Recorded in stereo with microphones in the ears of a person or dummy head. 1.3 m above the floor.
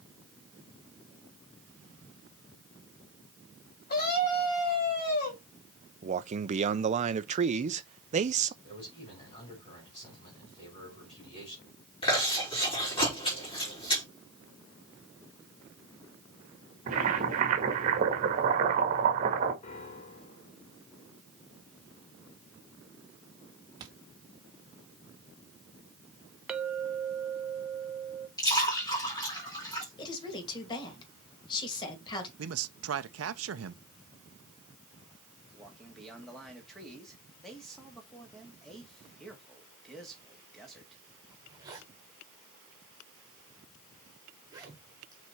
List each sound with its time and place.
3.9 s a scream: 50° left (ahead or behind), 2.5 m
6.0 s a man speaking: 35° right (ahead or behind), 0.5 m
8.6 s a man speaking: 30° left (ahead or behind), 4 m
12.0 s chewing: 30° left (ahead or behind), 4 m
16.9 s boiling: 40° right (ahead or behind), 1.5 m
19.6 s a piano: 40° left (ahead or behind), 1.5 m
23.8 s a thud: 20° right (ahead or behind), 0.9 m
26.5 s a clink: 5° right (ahead or behind), 0.6 m
28.4 s a splash: 25° left (ahead or behind), 3.5 m
30.0 s a woman speaking: 30° left (ahead or behind), 2.5 m
32.4 s a man speaking: 75° right (ahead or behind), 0.6 m
35.5 s a man speaking: centre (ahead or behind), 2.0 m
41.3 s a zipper: 20° right (ahead or behind), 2.5 m